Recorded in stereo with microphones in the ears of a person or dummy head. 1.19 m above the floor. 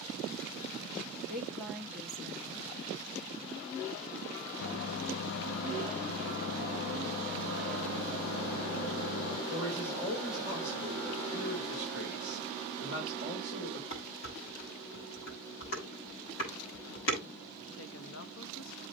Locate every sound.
1.3 s a woman speaking: centre (ahead or behind), 1.6 m
4.6 s a microwave: 60° left (ahead or behind), 0.5 m
9.5 s a man speaking: 75° left (ahead or behind), 4 m
13.9 s dishes clattering: 60° left (ahead or behind), 6.5 m
17.7 s a woman speaking: 70° left (ahead or behind), 1.1 m